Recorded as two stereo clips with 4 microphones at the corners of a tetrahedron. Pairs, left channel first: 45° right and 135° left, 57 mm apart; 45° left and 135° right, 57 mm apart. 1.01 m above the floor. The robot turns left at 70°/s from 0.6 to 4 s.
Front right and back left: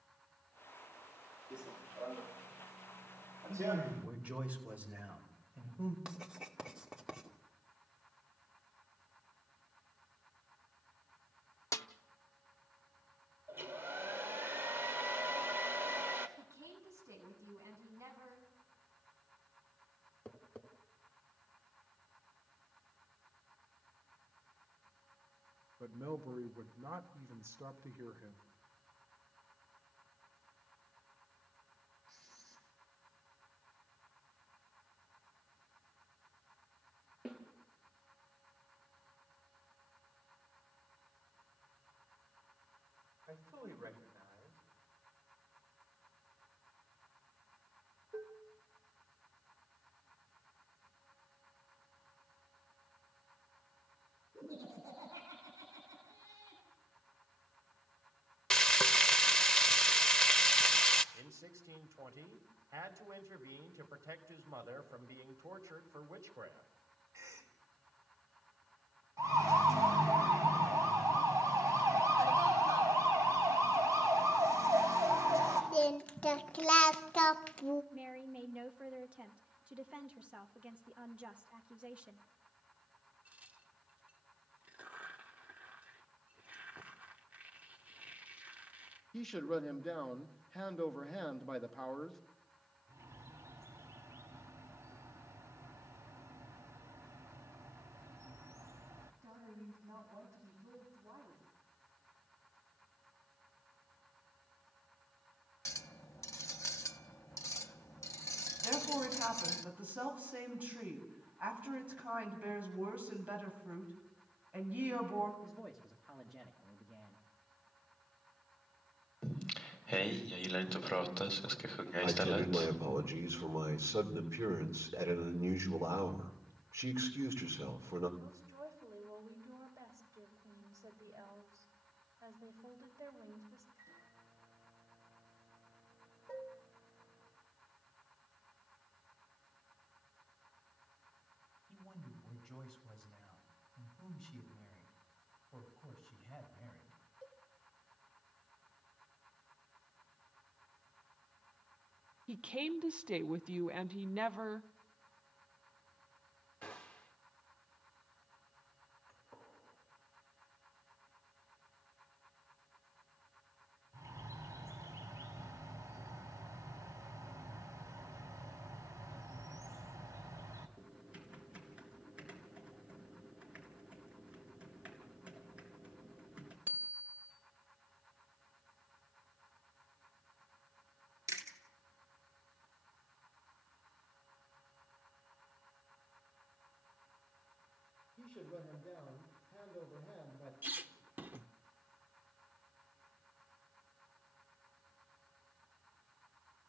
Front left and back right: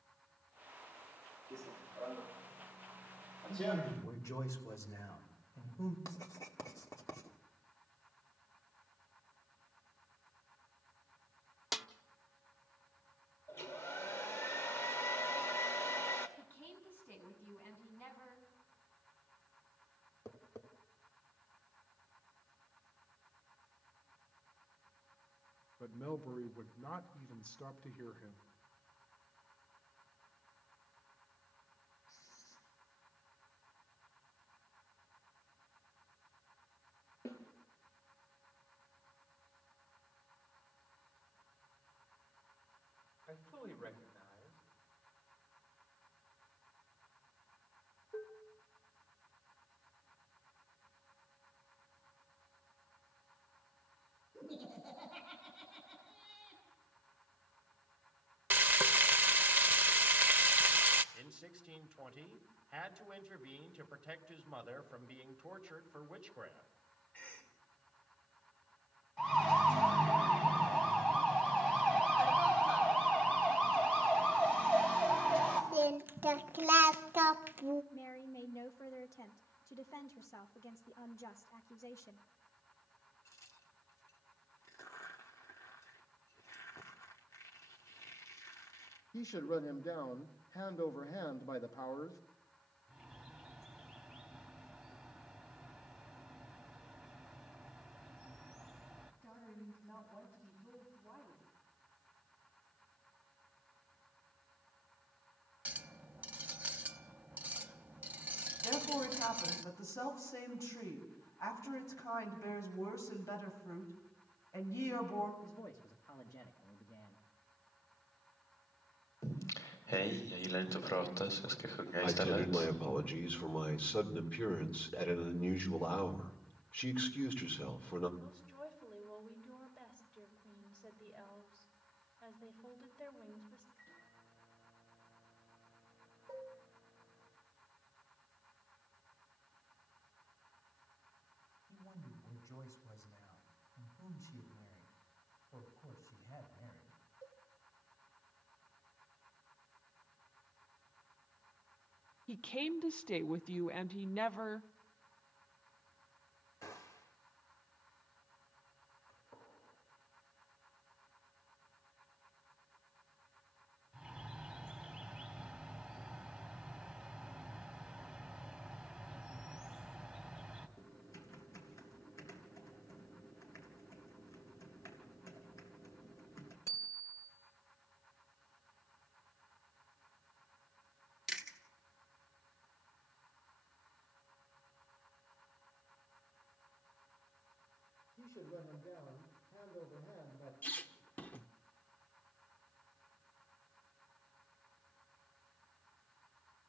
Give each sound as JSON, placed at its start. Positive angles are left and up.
{"t": 1.5, "sound": "running footsteps", "azimuth_deg": -150, "distance_m": 2.5}
{"t": 3.5, "sound": "a man speaking", "azimuth_deg": 105, "distance_m": 5.0}
{"t": 6.0, "sound": "writing", "azimuth_deg": 55, "distance_m": 2.5}
{"t": 11.7, "sound": "a snare drum", "azimuth_deg": -50, "distance_m": 0.9}
{"t": 13.5, "sound": "a hair dryer", "azimuth_deg": 90, "distance_m": 1.7}
{"t": 16.4, "sound": "a woman speaking", "azimuth_deg": 100, "distance_m": 7.5}
{"t": 20.2, "sound": "tapping", "azimuth_deg": 15, "distance_m": 1.5}
{"t": 25.8, "sound": "a man speaking", "azimuth_deg": 110, "distance_m": 1.6}
{"t": 32.1, "sound": "writing", "azimuth_deg": 30, "distance_m": 10.0}
{"t": 37.2, "sound": "a snare drum", "azimuth_deg": 55, "distance_m": 6.0}
{"t": 43.3, "sound": "a man speaking", "azimuth_deg": 105, "distance_m": 5.0}
{"t": 48.1, "sound": "dishes clattering", "azimuth_deg": 105, "distance_m": 2.5}
{"t": 54.3, "sound": "laughter", "azimuth_deg": 135, "distance_m": 5.5}
{"t": 58.5, "sound": "frying", "azimuth_deg": -115, "distance_m": 0.8}
{"t": 61.1, "sound": "a man speaking", "azimuth_deg": 145, "distance_m": 2.5}
{"t": 67.1, "sound": "a cough", "azimuth_deg": 110, "distance_m": 4.0}
{"t": 69.2, "sound": "a siren", "azimuth_deg": 115, "distance_m": 9.0}
{"t": 75.7, "sound": "singing", "azimuth_deg": -100, "distance_m": 0.7}
{"t": 77.9, "sound": "a woman speaking", "azimuth_deg": 65, "distance_m": 1.4}
{"t": 83.2, "sound": "a crack", "azimuth_deg": 70, "distance_m": 1.4}
{"t": 89.1, "sound": "a man speaking", "azimuth_deg": 35, "distance_m": 1.2}
{"t": 92.9, "sound": "a bird", "azimuth_deg": 140, "distance_m": 1.7}
{"t": 99.2, "sound": "a woman speaking", "azimuth_deg": 110, "distance_m": 7.0}
{"t": 105.7, "sound": "a clink", "azimuth_deg": -75, "distance_m": 1.0}
{"t": 108.6, "sound": "a woman speaking", "azimuth_deg": 70, "distance_m": 6.5}
{"t": 115.4, "sound": "a man speaking", "azimuth_deg": 45, "distance_m": 1.5}
{"t": 119.2, "sound": "singing", "azimuth_deg": 30, "distance_m": 2.5}
{"t": 122.0, "sound": "a man speaking", "azimuth_deg": 110, "distance_m": 3.0}
{"t": 128.2, "sound": "a woman speaking", "azimuth_deg": 120, "distance_m": 4.0}
{"t": 133.8, "sound": "a microwave", "azimuth_deg": 100, "distance_m": 9.0}
{"t": 136.3, "sound": "dishes clattering", "azimuth_deg": -115, "distance_m": 1.1}
{"t": 141.7, "sound": "a man speaking", "azimuth_deg": 35, "distance_m": 5.5}
{"t": 147.2, "sound": "a cowbell", "azimuth_deg": 40, "distance_m": 5.0}
{"t": 152.3, "sound": "a woman speaking", "azimuth_deg": 90, "distance_m": 0.6}
{"t": 156.6, "sound": "a gunshot", "azimuth_deg": 20, "distance_m": 1.7}
{"t": 159.1, "sound": "a gunshot", "azimuth_deg": 45, "distance_m": 3.0}
{"t": 163.9, "sound": "a bird", "azimuth_deg": 145, "distance_m": 3.0}
{"t": 170.8, "sound": "typing on a keyboard", "azimuth_deg": 65, "distance_m": 3.5}
{"t": 176.7, "sound": "a bicycle bell", "azimuth_deg": 75, "distance_m": 3.0}
{"t": 181.3, "sound": "chewing", "azimuth_deg": 140, "distance_m": 2.5}
{"t": 188.2, "sound": "a man speaking", "azimuth_deg": 20, "distance_m": 4.5}
{"t": 190.6, "sound": "a squeak", "azimuth_deg": 90, "distance_m": 0.8}